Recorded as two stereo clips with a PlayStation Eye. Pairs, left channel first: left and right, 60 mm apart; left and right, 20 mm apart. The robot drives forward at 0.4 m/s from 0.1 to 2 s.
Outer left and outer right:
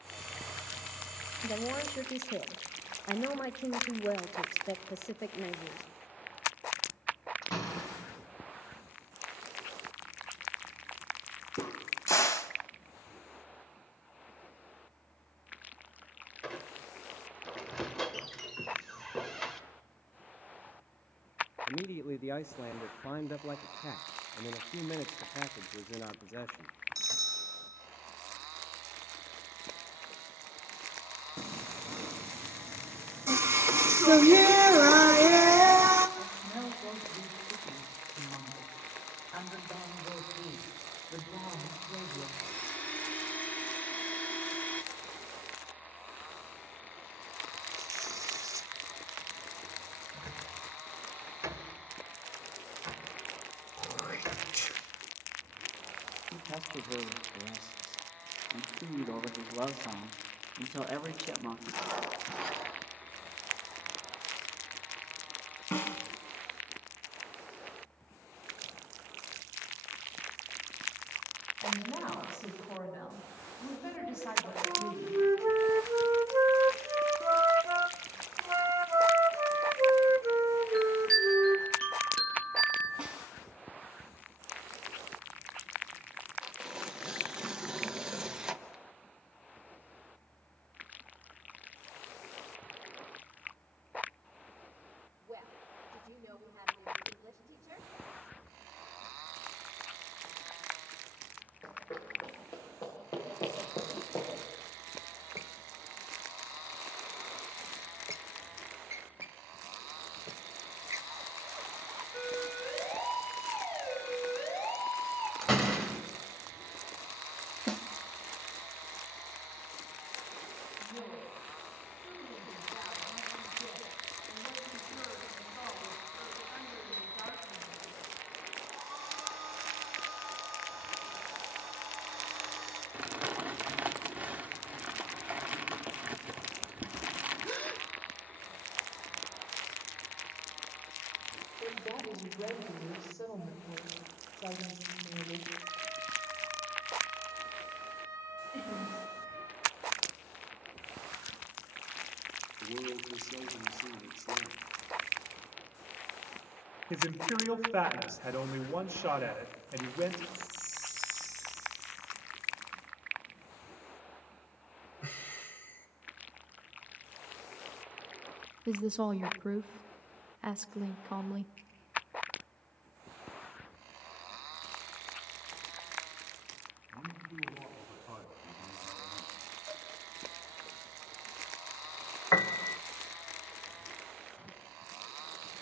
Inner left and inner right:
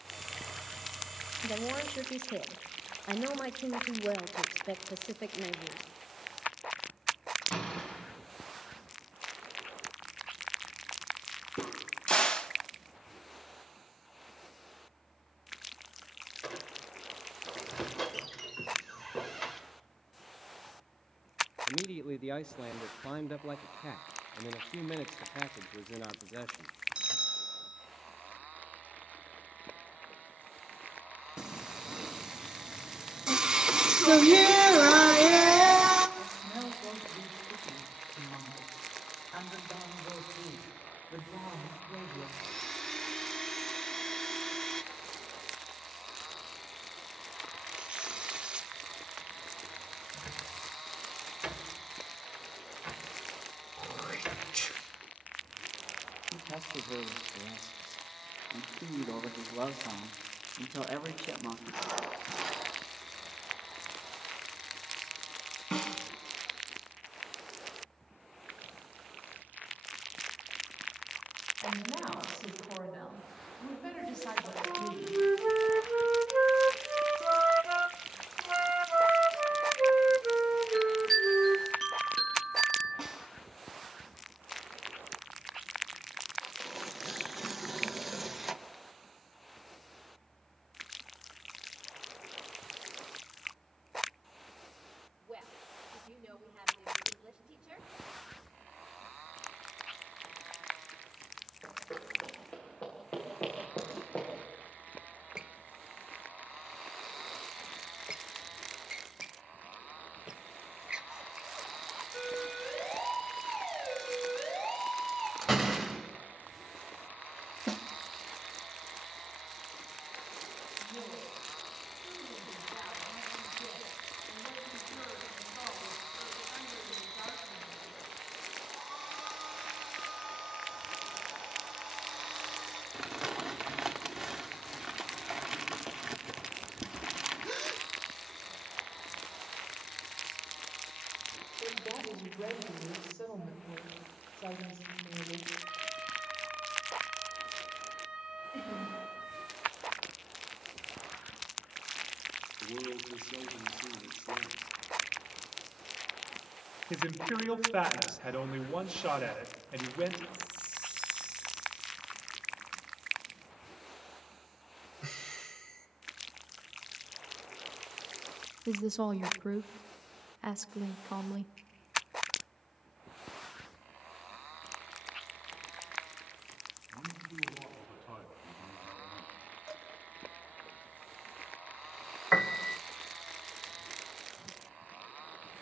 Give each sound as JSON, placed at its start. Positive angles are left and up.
{"t": 1.4, "sound": "a woman speaking", "side_deg": 45, "distance_m": 1.2}
{"t": 7.4, "sound": "a door slam", "side_deg": 70, "distance_m": 7.0}
{"t": 11.6, "sound": "a crack", "side_deg": 55, "distance_m": 1.1}
{"t": 16.4, "sound": "a squeak", "side_deg": 10, "distance_m": 1.4}
{"t": 21.7, "sound": "a man speaking", "side_deg": 40, "distance_m": 0.5}
{"t": 26.9, "sound": "a bell", "side_deg": -75, "distance_m": 3.0}
{"t": 31.4, "sound": "singing", "side_deg": -45, "distance_m": 1.3}
{"t": 36.2, "sound": "a man speaking", "side_deg": 15, "distance_m": 5.0}
{"t": 42.4, "sound": "a blender", "side_deg": 30, "distance_m": 1.2}
{"t": 47.7, "sound": "tearing paper", "side_deg": -70, "distance_m": 1.7}
{"t": 50.1, "sound": "a cupboard door", "side_deg": -55, "distance_m": 2.5}
{"t": 53.8, "sound": "throat clearing", "side_deg": 55, "distance_m": 3.0}
{"t": 56.3, "sound": "a man speaking", "side_deg": -10, "distance_m": 1.7}
{"t": 61.7, "sound": "writing", "side_deg": 10, "distance_m": 10.0}
{"t": 65.7, "sound": "a snare drum", "side_deg": 40, "distance_m": 1.7}
{"t": 71.6, "sound": "a woman speaking", "side_deg": 45, "distance_m": 8.5}
{"t": 74.7, "sound": "a flute", "side_deg": -55, "distance_m": 0.8}
{"t": 80.7, "sound": "a chime", "side_deg": 15, "distance_m": 7.0}
{"t": 83.0, "sound": "a snare drum", "side_deg": -15, "distance_m": 1.9}
{"t": 86.4, "sound": "tearing paper", "side_deg": -10, "distance_m": 1.1}
{"t": 92.6, "sound": "ticking", "side_deg": 0, "distance_m": 1.6}
{"t": 95.2, "sound": "a woman speaking", "side_deg": -45, "distance_m": 5.0}
{"t": 101.6, "sound": "running footsteps", "side_deg": 70, "distance_m": 8.5}
{"t": 105.3, "sound": "a squeak", "side_deg": -55, "distance_m": 0.8}
{"t": 112.1, "sound": "a siren", "side_deg": 40, "distance_m": 9.5}
{"t": 115.4, "sound": "a door slam", "side_deg": 5, "distance_m": 5.0}
{"t": 117.7, "sound": "a snare drum", "side_deg": 10, "distance_m": 0.8}
{"t": 120.8, "sound": "a woman speaking", "side_deg": 50, "distance_m": 7.5}
{"t": 126.9, "sound": "a bicycle bell", "side_deg": 30, "distance_m": 3.5}
{"t": 128.6, "sound": "a hair dryer", "side_deg": -10, "distance_m": 9.5}
{"t": 132.9, "sound": "crumpling", "side_deg": -25, "distance_m": 1.3}
{"t": 137.4, "sound": "a gasp", "side_deg": 25, "distance_m": 0.9}
{"t": 141.6, "sound": "a woman speaking", "side_deg": 70, "distance_m": 5.0}
{"t": 145.6, "sound": "a trumpet", "side_deg": -50, "distance_m": 5.0}
{"t": 148.5, "sound": "laughter", "side_deg": -10, "distance_m": 7.0}
{"t": 152.6, "sound": "a man speaking", "side_deg": -85, "distance_m": 1.7}
{"t": 156.9, "sound": "a man speaking", "side_deg": -45, "distance_m": 2.5}
{"t": 160.3, "sound": "a chime", "side_deg": -75, "distance_m": 1.9}
{"t": 165.0, "sound": "breathing", "side_deg": 35, "distance_m": 1.6}
{"t": 168.7, "sound": "a woman speaking", "side_deg": -20, "distance_m": 0.8}
{"t": 171.6, "sound": "a finger snap", "side_deg": 25, "distance_m": 8.5}
{"t": 176.9, "sound": "a man speaking", "side_deg": 5, "distance_m": 9.0}
{"t": 179.7, "sound": "dishes clattering", "side_deg": 10, "distance_m": 4.0}
{"t": 182.3, "sound": "a piano", "side_deg": 65, "distance_m": 0.9}
{"t": 184.3, "sound": "a gunshot", "side_deg": 25, "distance_m": 7.5}